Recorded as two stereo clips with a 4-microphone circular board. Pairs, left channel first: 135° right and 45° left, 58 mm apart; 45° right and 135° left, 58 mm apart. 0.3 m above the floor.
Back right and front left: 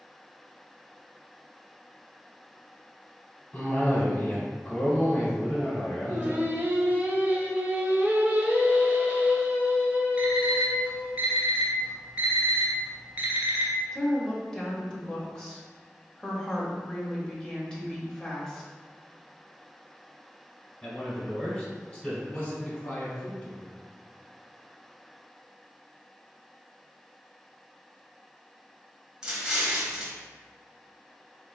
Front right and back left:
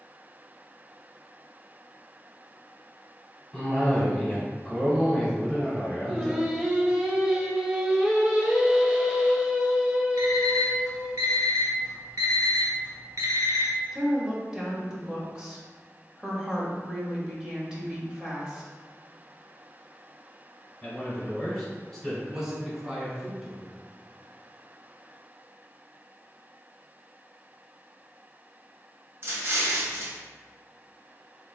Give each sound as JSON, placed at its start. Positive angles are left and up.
{"t": 3.5, "sound": "a cough", "azimuth_deg": -120, "distance_m": 1.4}
{"t": 6.1, "sound": "singing", "azimuth_deg": 65, "distance_m": 0.6}
{"t": 10.2, "sound": "an alarm clock", "azimuth_deg": 115, "distance_m": 1.1}
{"t": 13.9, "sound": "a woman speaking", "azimuth_deg": 180, "distance_m": 0.9}
{"t": 20.8, "sound": "a man speaking", "azimuth_deg": -115, "distance_m": 1.5}
{"t": 22.3, "sound": "a man speaking", "azimuth_deg": -155, "distance_m": 1.4}
{"t": 29.2, "sound": "an explosion", "azimuth_deg": 115, "distance_m": 0.9}